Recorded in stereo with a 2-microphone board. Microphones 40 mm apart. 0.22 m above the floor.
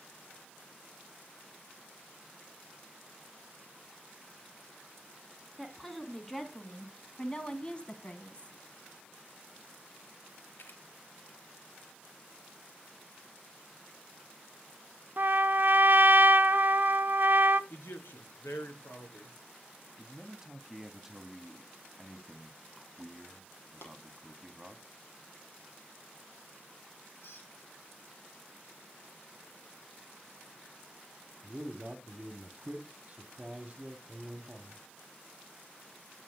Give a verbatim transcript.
That puzzled me dreadfully, for no one used the phrase. Egyptian, very probably. Did Minotaki ever tell you anything queer about the Kuki rock? I was about to give him a quick, surprised look and went on.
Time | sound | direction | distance
5.6 | a woman speaking | 5° left (ahead or behind) | 2.5 m
10.6 | a camera shutter | 70° left (ahead or behind) | 2.5 m
15.2 | a trumpet | 55° right (ahead or behind) | 0.7 m
17.7 | a man speaking | 70° left (ahead or behind) | 4.5 m
20.0 | a man speaking | 10° right (ahead or behind) | 1.4 m
23.8 | tapping | 85° left | 5 m
27.2 | a squeak | 80° left | 5 m
31.4 | a man speaking | 25° right (ahead or behind) | 1.4 m